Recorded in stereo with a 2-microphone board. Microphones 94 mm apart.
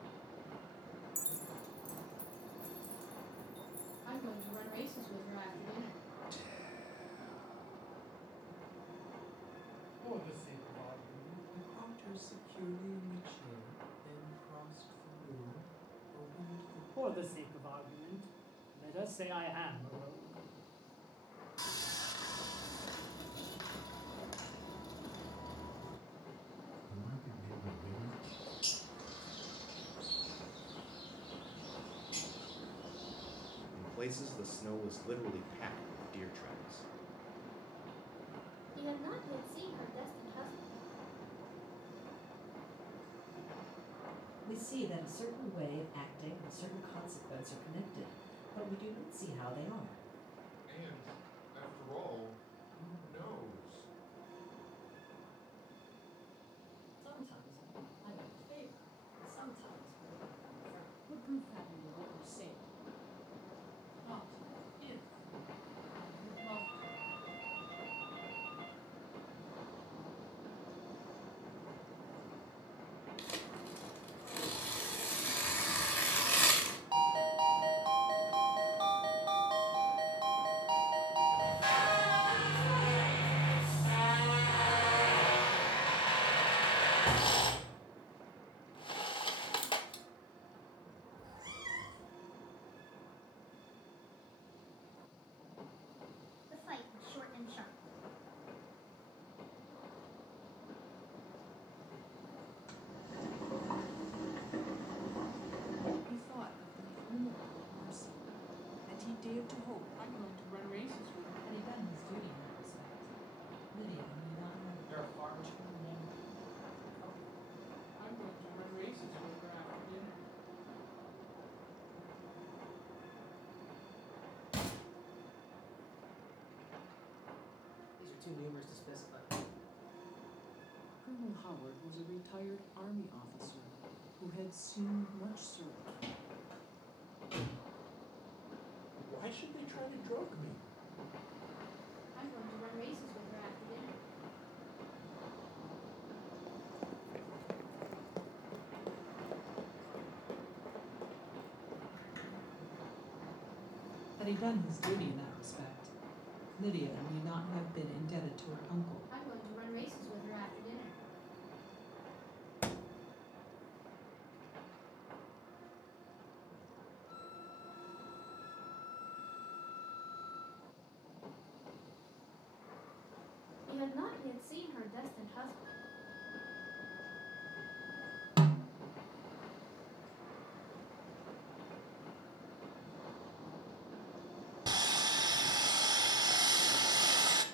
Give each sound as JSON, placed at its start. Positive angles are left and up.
{"t": 1.1, "sound": "keys jangling", "side_deg": 25, "distance_m": 0.7}
{"t": 4.0, "sound": "a woman speaking", "side_deg": 50, "distance_m": 2.5}
{"t": 6.3, "sound": "whispering", "side_deg": 55, "distance_m": 3.0}
{"t": 10.0, "sound": "a woman speaking", "side_deg": 70, "distance_m": 4.0}
{"t": 11.5, "sound": "a woman speaking", "side_deg": -20, "distance_m": 1.8}
{"t": 17.0, "sound": "a woman speaking", "side_deg": -25, "distance_m": 1.6}
{"t": 21.6, "sound": "sawing", "side_deg": 40, "distance_m": 0.7}
{"t": 26.9, "sound": "a man speaking", "side_deg": 80, "distance_m": 4.0}
{"t": 28.2, "sound": "a bird", "side_deg": 70, "distance_m": 1.4}
{"t": 33.8, "sound": "a man speaking", "side_deg": 10, "distance_m": 1.2}
{"t": 38.8, "sound": "a woman speaking", "side_deg": -45, "distance_m": 2.0}
{"t": 44.5, "sound": "a man speaking", "side_deg": 70, "distance_m": 4.0}
{"t": 50.7, "sound": "a man speaking", "side_deg": 70, "distance_m": 3.5}
{"t": 57.0, "sound": "a man speaking", "side_deg": 75, "distance_m": 4.0}
{"t": 61.1, "sound": "a woman speaking", "side_deg": 0, "distance_m": 1.0}
{"t": 64.0, "sound": "a woman speaking", "side_deg": 75, "distance_m": 4.0}
{"t": 66.4, "sound": "a ringtone", "side_deg": 40, "distance_m": 2.5}
{"t": 73.2, "sound": "tearing paper", "side_deg": 20, "distance_m": 1.2}
{"t": 76.9, "sound": "a ringtone", "side_deg": -55, "distance_m": 1.0}
{"t": 81.3, "sound": "a squeak", "side_deg": 65, "distance_m": 1.4}
{"t": 87.1, "sound": "a rattle", "side_deg": 65, "distance_m": 0.8}
{"t": 91.2, "sound": "a cat meowing", "side_deg": -45, "distance_m": 0.8}
{"t": 96.5, "sound": "a woman speaking", "side_deg": -15, "distance_m": 3.0}
{"t": 102.7, "sound": "boiling", "side_deg": 30, "distance_m": 3.0}
{"t": 106.1, "sound": "a woman speaking", "side_deg": -5, "distance_m": 1.3}
{"t": 110.0, "sound": "a woman speaking", "side_deg": 15, "distance_m": 1.7}
{"t": 111.5, "sound": "a woman speaking", "side_deg": 40, "distance_m": 2.5}
{"t": 114.9, "sound": "a man speaking", "side_deg": 10, "distance_m": 3.5}
{"t": 118.0, "sound": "a woman speaking", "side_deg": 60, "distance_m": 2.0}
{"t": 124.5, "sound": "an explosion", "side_deg": 70, "distance_m": 3.5}
{"t": 128.0, "sound": "a man speaking", "side_deg": 55, "distance_m": 1.9}
{"t": 129.3, "sound": "a thud", "side_deg": 20, "distance_m": 2.5}
{"t": 131.0, "sound": "a woman speaking", "side_deg": 30, "distance_m": 1.2}
{"t": 135.9, "sound": "a door slam", "side_deg": 75, "distance_m": 3.0}
{"t": 138.9, "sound": "a man speaking", "side_deg": 65, "distance_m": 1.6}
{"t": 142.2, "sound": "a woman speaking", "side_deg": 5, "distance_m": 1.8}
{"t": 146.5, "sound": "running footsteps", "side_deg": -40, "distance_m": 0.8}
{"t": 151.9, "sound": "a sliding door", "side_deg": 35, "distance_m": 0.7}
{"t": 154.2, "sound": "a woman speaking", "side_deg": 45, "distance_m": 1.5}
{"t": 159.1, "sound": "a woman speaking", "side_deg": 35, "distance_m": 2.0}
{"t": 162.6, "sound": "a thud", "side_deg": 20, "distance_m": 0.5}
{"t": 167.1, "sound": "a flute", "side_deg": 35, "distance_m": 1.5}
{"t": 173.7, "sound": "a woman speaking", "side_deg": 35, "distance_m": 2.0}
{"t": 175.7, "sound": "a flute", "side_deg": -40, "distance_m": 0.7}
{"t": 178.4, "sound": "a snare drum", "side_deg": -65, "distance_m": 0.7}
{"t": 184.7, "sound": "sawing", "side_deg": -50, "distance_m": 0.6}